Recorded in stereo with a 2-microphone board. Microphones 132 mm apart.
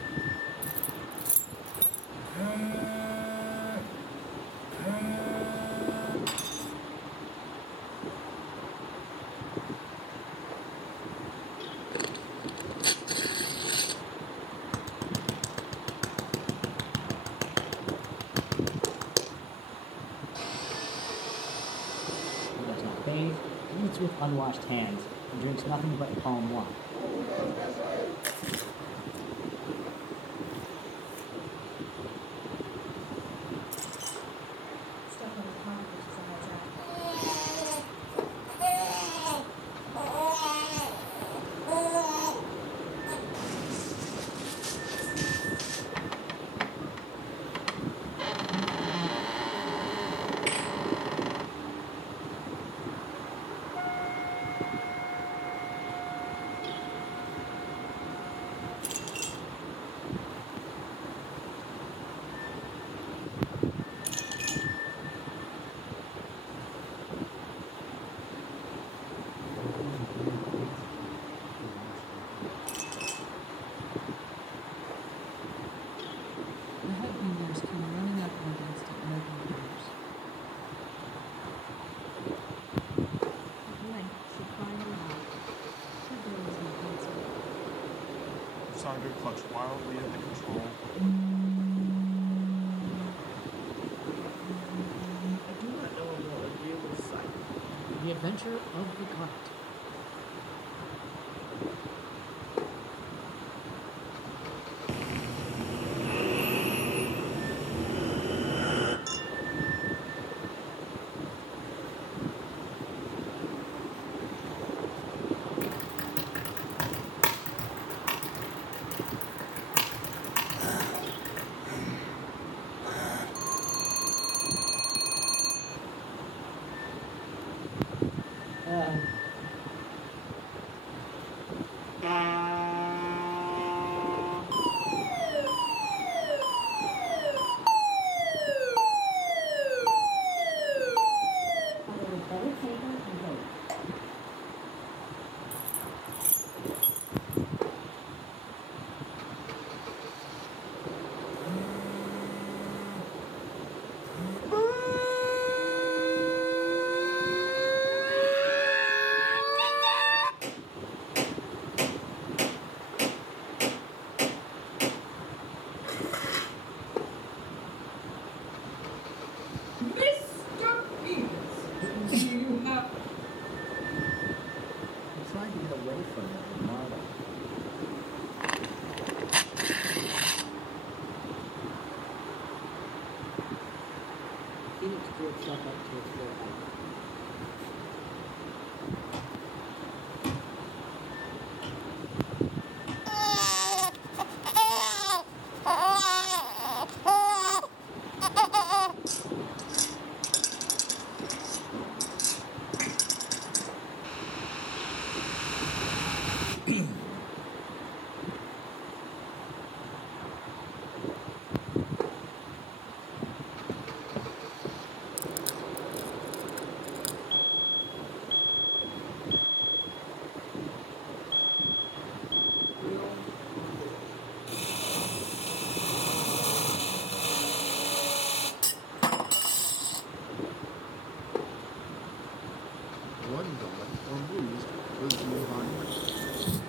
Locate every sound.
0.6 s keys jangling: 35° right (ahead or behind), 1.1 m; by 2.1 s 30° right (ahead or behind), 1.5 m
2.2 s a phone buzzing: 75° right (ahead or behind), 8 m
6.3 s cutlery clinking: 80° right, 4 m
11.9 s tearing paper: 35° left (ahead or behind), 1.1 m
14.7 s a clap: 25° right (ahead or behind), 2 m
20.4 s sawing: 35° left (ahead or behind), 7.5 m
22.6 s a man speaking: 40° left (ahead or behind), 1.3 m
26.9 s a shout: 25° right (ahead or behind), 4 m
28.2 s chewing: 15° right (ahead or behind), 3.5 m
33.7 s a clink: 60° right (ahead or behind), 7 m
35.1 s a woman speaking: 40° right (ahead or behind), 4 m
36.8 s a baby crying: 10° left (ahead or behind), 8.5 m
43.3 s running footsteps: centre (ahead or behind), 6.5 m; by 45.9 s 5° left (ahead or behind), 5.5 m
46.0 s a squeak: 5° right (ahead or behind), 1.1 m
50.5 s a thud: 65° right (ahead or behind), 5 m
53.7 s a flute: 25° left (ahead or behind), 7 m
58.8 s a clink: 75° right (ahead or behind), 3 m
64.0 s a clink: 45° right (ahead or behind), 2.5 m
69.5 s a man speaking: 20° left (ahead or behind), 7.5 m
72.7 s a clink: 70° right (ahead or behind), 3.5 m
76.9 s a woman speaking: 35° right (ahead or behind), 1.8 m
83.7 s a woman speaking: 20° left (ahead or behind), 1.3 m
88.7 s a man speaking: centre (ahead or behind), 1.4 m
91.0 s a pop: 10° right (ahead or behind), 4 m
95.5 s a woman speaking: 45° right (ahead or behind), 2.5 m
98.0 s a man speaking: 35° left (ahead or behind), 2 m
104.9 s breathing: 55° right (ahead or behind), 3.5 m
109.1 s a clink: 25° right (ahead or behind), 1.3 m
115.6 s typing on a keyboard: 20° left (ahead or behind), 9 m
120.6 s a gasp: 60° right (ahead or behind), 6 m
123.3 s a phone ringing: 35° right (ahead or behind), 0.6 m
128.7 s laughter: 45° right (ahead or behind), 5.5 m
132.0 s a trumpet: 60° right (ahead or behind), 3 m
134.5 s a fire alarm: 55° right (ahead or behind), 4 m
137.7 s a fire alarm: 30° right (ahead or behind), 2.5 m
141.8 s a woman speaking: 10° left (ahead or behind), 6.5 m
143.7 s dripping: 25° right (ahead or behind), 3.5 m
145.5 s keys jangling: 65° right (ahead or behind), 3.5 m
151.3 s a phone buzzing: 20° left (ahead or behind), 1.1 m
154.5 s a scream: 15° left (ahead or behind), 1.1 m
160.4 s a gunshot: 65° right (ahead or behind), 3.5 m
165.8 s dishes clattering: 20° left (ahead or behind), 1.9 m
169.8 s a shout: 50° right (ahead or behind), 3.5 m
171.8 s a sneeze: 35° left (ahead or behind), 3.5 m
175.2 s a man speaking: 25° right (ahead or behind), 1.7 m
178.4 s tearing paper: 10° right (ahead or behind), 0.7 m
184.7 s a man speaking: 45° right (ahead or behind), 3.5 m
189.1 s an alarm clock: 40° left (ahead or behind), 8.5 m
193.1 s a baby crying: 5° left (ahead or behind), 0.5 m
199.1 s tapping: 25° left (ahead or behind), 8.5 m
204.0 s a whoosh: 10° left (ahead or behind), 2.5 m
206.7 s throat clearing: 40° left (ahead or behind), 0.7 m
213.2 s footsteps: 55° left (ahead or behind), 2 m; by 214.8 s 40° left (ahead or behind), 3 m
215.2 s crushing: 45° right (ahead or behind), 1.2 m
217.3 s a fire alarm: 15° left (ahead or behind), 4 m
222.8 s a drill: 50° left (ahead or behind), 2.5 m
228.6 s a clunk: 35° left (ahead or behind), 0.9 m
233.2 s a man speaking: centre (ahead or behind), 2.5 m
235.1 s crushing: 35° right (ahead or behind), 3.5 m